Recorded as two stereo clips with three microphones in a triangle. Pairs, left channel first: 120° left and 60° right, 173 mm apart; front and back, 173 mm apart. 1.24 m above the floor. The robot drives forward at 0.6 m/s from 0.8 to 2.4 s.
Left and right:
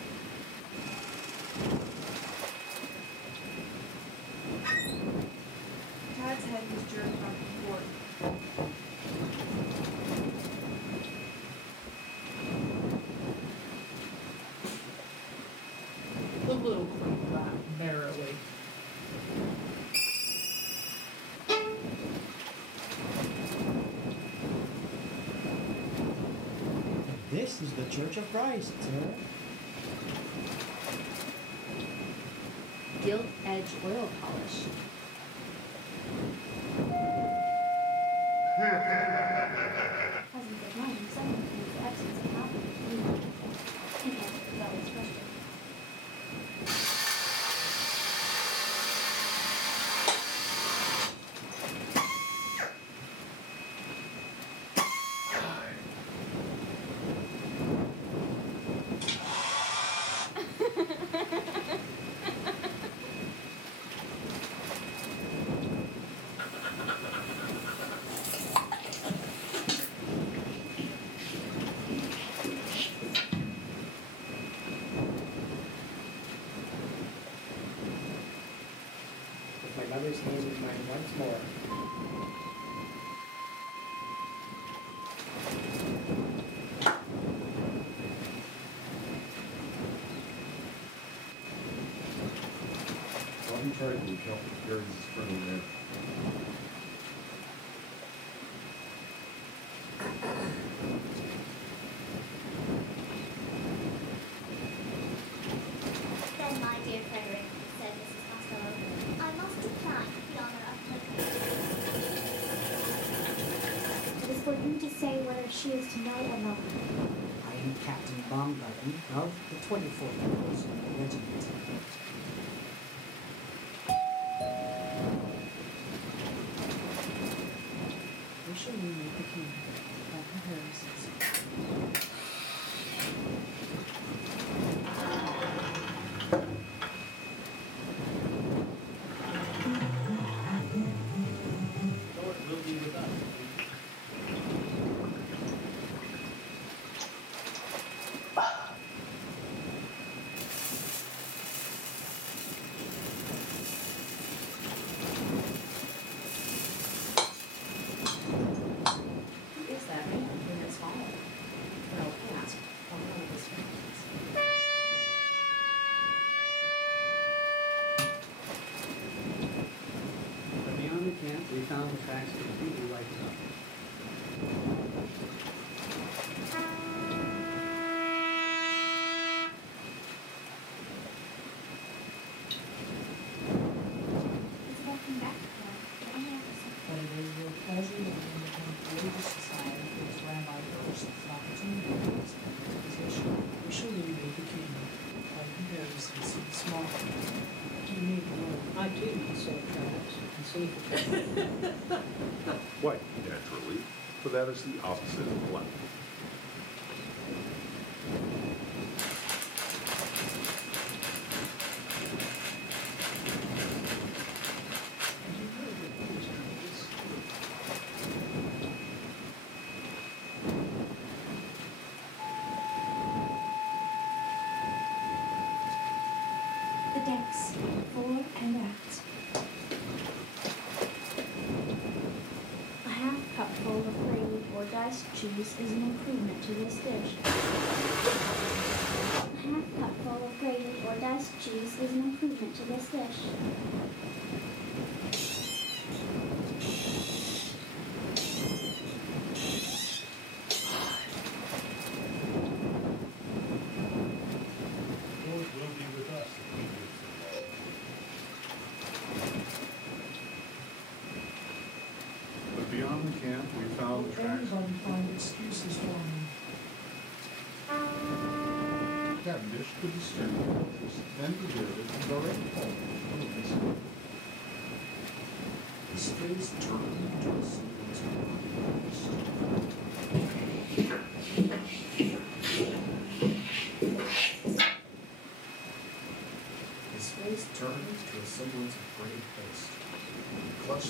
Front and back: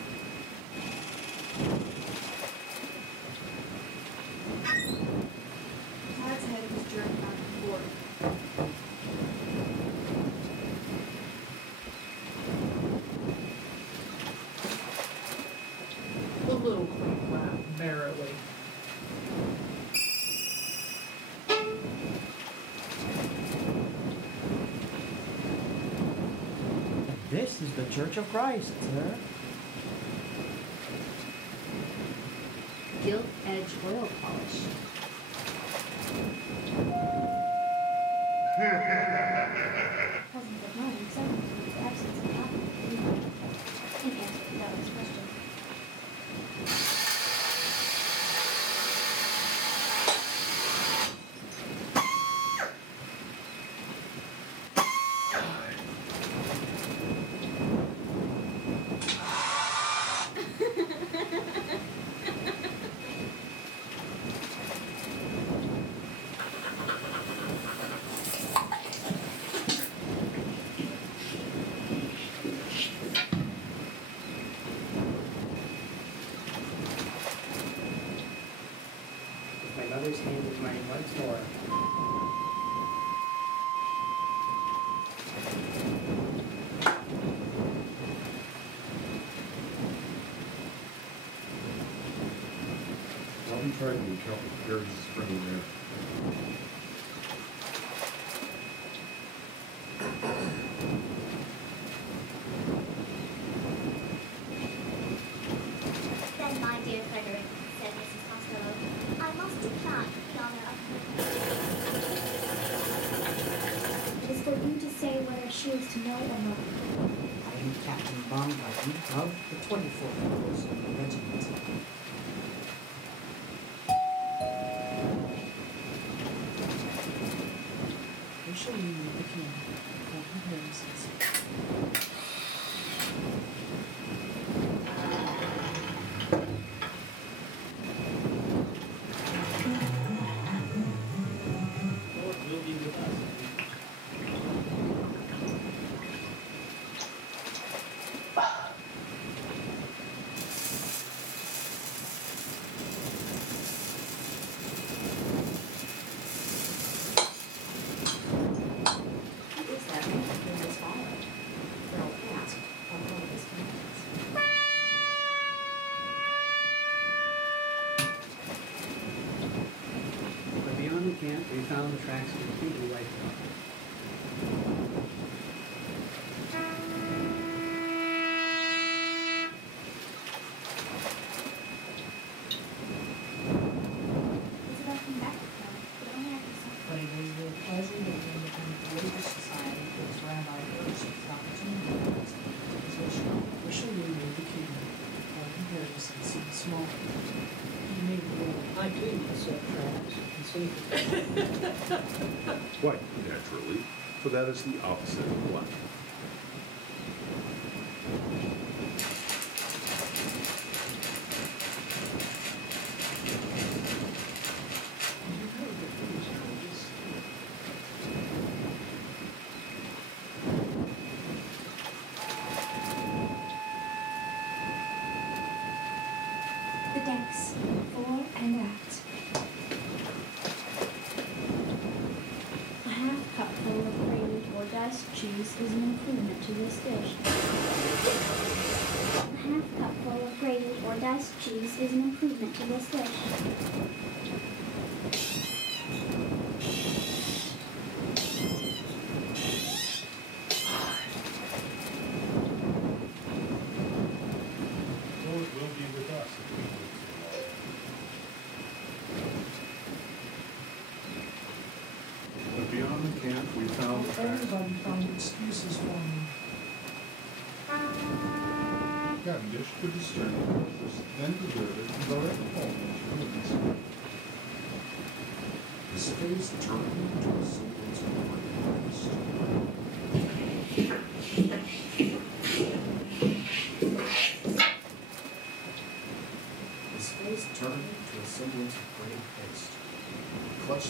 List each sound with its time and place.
4.6 s a squeak: 170° right, 0.8 m
6.1 s a woman speaking: 35° left, 1.5 m
8.2 s knocking: 170° left, 0.6 m
11.8 s knocking: 125° right, 1.3 m
14.6 s a snare drum: 65° left, 0.7 m
16.5 s a woman speaking: 70° left, 1.9 m
19.9 s a ringtone: 130° left, 1.2 m
21.5 s a violin: 130° left, 0.9 m
27.1 s a man speaking: 75° right, 0.5 m
33.0 s a woman speaking: 30° left, 1.0 m
36.9 s a flute: 135° left, 0.7 m
38.5 s laughter: straight behind, 0.8 m
40.3 s a woman speaking: 35° left, 1.5 m
46.7 s sawing: 155° right, 1.0 m
50.1 s hammering: 60° left, 1.1 m
52.0 s a drill: 85° left, 1.0 m
55.3 s whispering: 20° left, 0.6 m
59.0 s a hair dryer: 75° left, 2 m
60.4 s laughter: 25° left, 1.0 m
66.4 s breathing: 60° left, 0.9 m
69.1 s footsteps: 140° right, 1.3 m; by 73.2 s 30° left, 2 m
73.3 s an explosion: 115° right, 0.6 m
79.6 s a man speaking: 65° left, 1.6 m
81.7 s a flute: 140° right, 0.6 m
86.8 s a clap: 65° left, 2 m
93.5 s a man speaking: straight behind, 1.6 m
100.0 s throat clearing: 140° right, 0.7 m
106.4 s a woman speaking: 55° left, 1.9 m
111.2 s boiling: 85° left, 1.0 m
114.2 s a woman speaking: 50° left, 0.9 m
117.4 s a man speaking: 55° left, 0.6 m
123.9 s a doorbell: 85° left, 1.8 m
128.4 s a woman speaking: 140° right, 0.7 m
131.2 s a camera shutter: 150° left, 1.0 m
134.8 s a sliding door: 150° right, 0.8 m
139.6 s a piano: 115° left, 1.2 m
142.2 s a man speaking: 45° left, 1.8 m
143.6 s a gasp: 170° right, 0.8 m
150.4 s frying: 45° left, 0.9 m
157.2 s hammering: 145° right, 0.8 m
159.6 s a woman speaking: 60° left, 1.9 m
164.3 s a trumpet: 80° left, 0.5 m
168.0 s tapping: 45° left, 1.8 m
170.7 s a man speaking: straight behind, 0.7 m
176.5 s a trumpet: 160° right, 0.8 m
182.5 s cutlery clinking: 80° left, 1.8 m
184.7 s a woman speaking: 70° left, 2 m
186.9 s a woman speaking: 70° left, 2 m
193.6 s a woman speaking: 150° right, 0.9 m
198.7 s a man speaking: 70° left, 1.8 m
200.9 s a giggle: 80° left, 0.9 m
202.8 s a man speaking: 155° right, 0.5 m
209.0 s a rattle: 20° left, 0.6 m
215.2 s a woman speaking: 150° right, 1.3 m
222.2 s a flute: 30° left, 1.8 m
226.9 s a woman speaking: 70° left, 2 m
229.3 s running footsteps: 90° left, 1.4 m; by 231.3 s 60° left, 2 m
232.8 s a woman speaking: 50° left, 1.1 m
237.2 s breathing: 35° left, 0.7 m
239.3 s a woman speaking: straight behind, 0.6 m
245.1 s a squeak: 80° right, 0.6 m
250.7 s whispering: 70° left, 0.6 m
255.2 s a man speaking: 150° left, 1.3 m
257.3 s a cowbell: 55° left, 1.6 m
262.6 s a man speaking: 155° right, 1.2 m
263.9 s a woman speaking: 70° left, 2.0 m
267.7 s a trumpet: 145° right, 0.9 m
269.2 s a man speaking: 130° right, 1.4 m
275.9 s a man speaking: 75° left, 2 m
280.1 s footsteps: 170° right, 1.8 m; by 284.8 s 80° left, 2 m
286.9 s a man speaking: 50° left, 1.5 m